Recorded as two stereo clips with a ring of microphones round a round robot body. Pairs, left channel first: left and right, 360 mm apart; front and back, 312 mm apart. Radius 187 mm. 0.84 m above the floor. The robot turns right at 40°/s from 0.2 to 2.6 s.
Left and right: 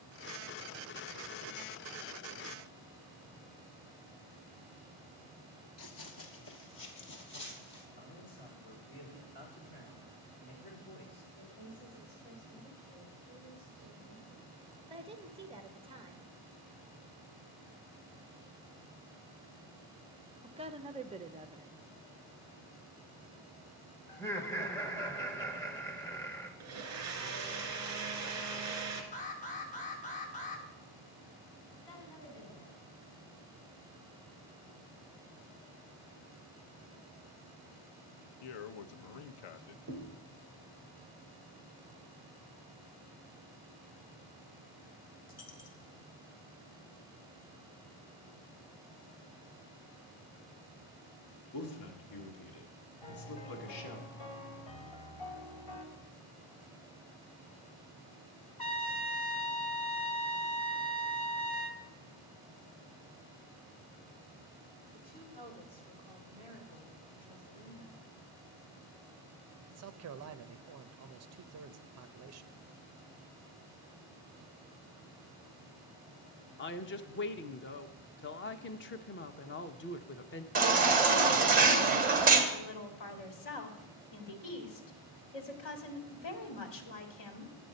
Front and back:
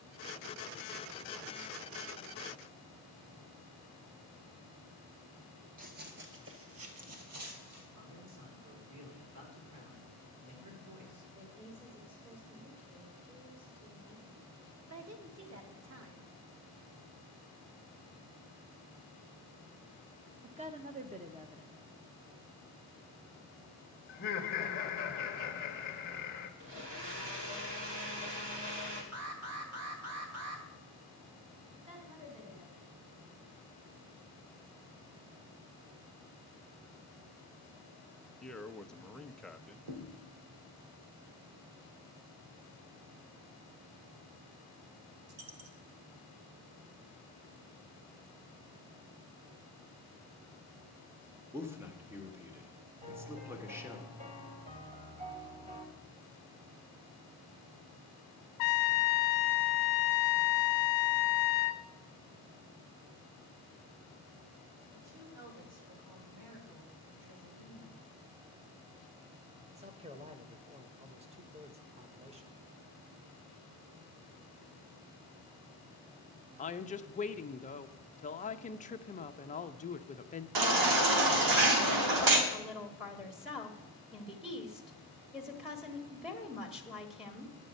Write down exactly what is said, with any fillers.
But I didn't see that at the time. I've got another bit of evidence. Here was a Marine captain. Usman killed me. This looked like a shell. South Carolina deported almost two-thirds of the population. I am just waiting, though, till I can trip him up, and I'll do it with a pen. A little farther south, in the east, is a cousin very much like him,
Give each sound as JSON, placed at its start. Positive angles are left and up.
{"t": 5.8, "sound": "running footsteps", "azimuth_deg": 125, "distance_m": 1.1}
{"t": 8.0, "sound": "a man speaking", "azimuth_deg": 150, "distance_m": 3.5}
{"t": 11.3, "sound": "a woman speaking", "azimuth_deg": 110, "distance_m": 2.5}
{"t": 14.9, "sound": "a woman speaking", "azimuth_deg": -160, "distance_m": 1.2}
{"t": 20.4, "sound": "a woman speaking", "azimuth_deg": -145, "distance_m": 0.6}
{"t": 24.1, "sound": "laughter", "azimuth_deg": 20, "distance_m": 1.1}
{"t": 26.6, "sound": "a blender", "azimuth_deg": -130, "distance_m": 1.8}
{"t": 29.1, "sound": "an alarm", "azimuth_deg": 155, "distance_m": 1.9}
{"t": 31.7, "sound": "a woman speaking", "azimuth_deg": 110, "distance_m": 4.0}
{"t": 38.4, "sound": "a man speaking", "azimuth_deg": 90, "distance_m": 0.7}
{"t": 39.9, "sound": "a thud", "azimuth_deg": -145, "distance_m": 1.5}
{"t": 45.3, "sound": "a dropped coin", "azimuth_deg": 140, "distance_m": 1.1}
{"t": 51.5, "sound": "a man speaking", "azimuth_deg": 100, "distance_m": 1.6}
{"t": 53.0, "sound": "a piano", "azimuth_deg": 115, "distance_m": 2.5}
{"t": 58.6, "sound": "a trumpet", "azimuth_deg": 15, "distance_m": 1.1}
{"t": 64.9, "sound": "a woman speaking", "azimuth_deg": 165, "distance_m": 3.0}
{"t": 69.7, "sound": "a man speaking", "azimuth_deg": -115, "distance_m": 0.7}
{"t": 76.6, "sound": "a woman speaking", "azimuth_deg": 55, "distance_m": 0.7}
{"t": 80.5, "sound": "a baby crying", "azimuth_deg": -155, "distance_m": 1.5}
{"t": 82.5, "sound": "a woman speaking", "azimuth_deg": 90, "distance_m": 1.7}